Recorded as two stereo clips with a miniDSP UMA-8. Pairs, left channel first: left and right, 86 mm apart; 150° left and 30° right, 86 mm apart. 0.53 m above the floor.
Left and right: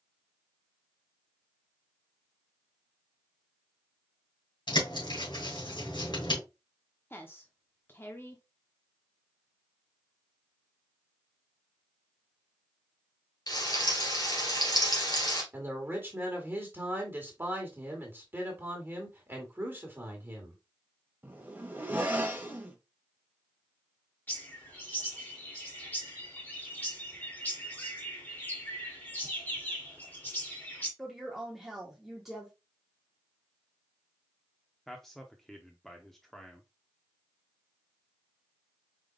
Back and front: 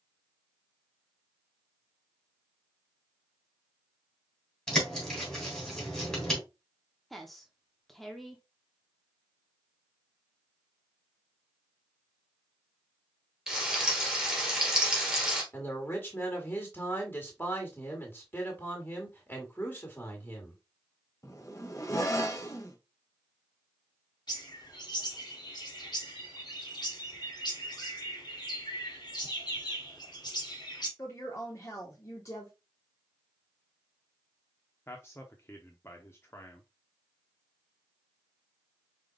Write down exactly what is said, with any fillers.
Yes, Carrie. And the rich men of his time despised him, and spit upon him, and crucified him. Go to your own hell, you devil. Half suffocated by his triumph.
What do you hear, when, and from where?
4.7 s a bird: 70° left, 3 m
7.1 s a woman speaking: 65° left, 0.7 m
13.5 s frying: 55° left, 2 m
15.5 s a man speaking: 150° right, 1.6 m
21.2 s a zipper: 160° right, 1.0 m
24.3 s a bird: 150° left, 1.8 m
31.0 s a woman speaking: straight behind, 1.0 m
34.9 s a man speaking: 170° left, 0.8 m